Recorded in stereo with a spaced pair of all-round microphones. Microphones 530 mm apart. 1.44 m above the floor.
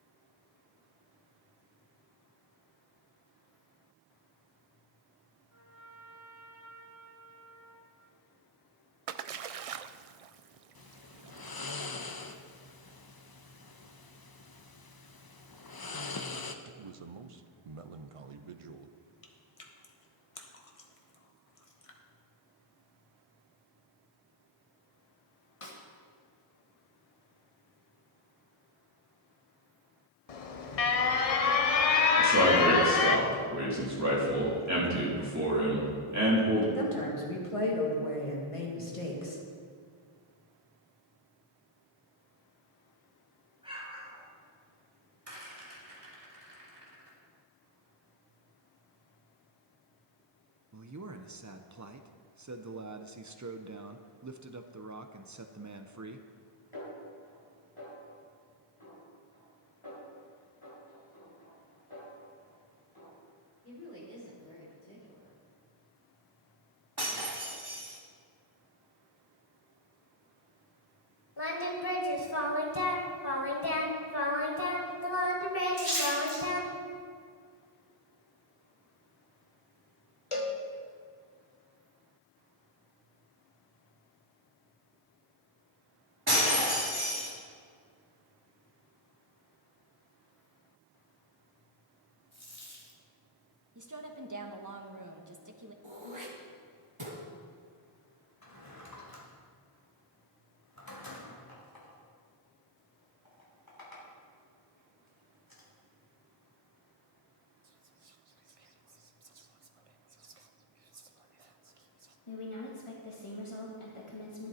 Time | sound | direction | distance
5.5 | a trumpet | 30° right (ahead or behind) | 4 m
9.1 | a splash | 75° right (ahead or behind) | 0.5 m
10.8 | snoring | 40° left (ahead or behind) | 0.7 m
16.6 | a man speaking | 65° right (ahead or behind) | 0.7 m
19.2 | chewing | 75° left (ahead or behind) | 1.1 m
25.6 | a snare drum | 70° left (ahead or behind) | 2 m
30.3 | an alarm | 85° left | 0.8 m
32.2 | a man speaking | 30° right (ahead or behind) | 3.5 m
36.8 | a woman speaking | 70° left (ahead or behind) | 2.5 m
43.6 | an explosion | 10° right (ahead or behind) | 4.5 m
45.3 | a rattle | 75° right (ahead or behind) | 3 m
50.7 | a man speaking | 30° right (ahead or behind) | 0.6 m
56.7 | a snare drum | 60° left (ahead or behind) | 5.5 m
63.6 | a woman speaking | 25° left (ahead or behind) | 4.5 m
67.0 | breaking glass | 45° right (ahead or behind) | 1.7 m
71.4 | singing | 40° left (ahead or behind) | 1.8 m
75.8 | a splash | 45° right (ahead or behind) | 4.5 m
80.3 | a cowbell | 60° left (ahead or behind) | 1.2 m
86.3 | breaking glass | 40° right (ahead or behind) | 4 m
92.3 | a dropped coin | 25° left (ahead or behind) | 2 m
93.8 | a woman speaking | 30° right (ahead or behind) | 1.2 m
95.8 | throat clearing | 60° right (ahead or behind) | 2.5 m
98.4 | a drawer | 40° left (ahead or behind) | 2 m
101.5 | a running tap | 40° left (ahead or behind) | 3 m
107.6 | whispering | 70° right (ahead or behind) | 0.9 m
112.3 | a woman speaking | 60° left (ahead or behind) | 1.8 m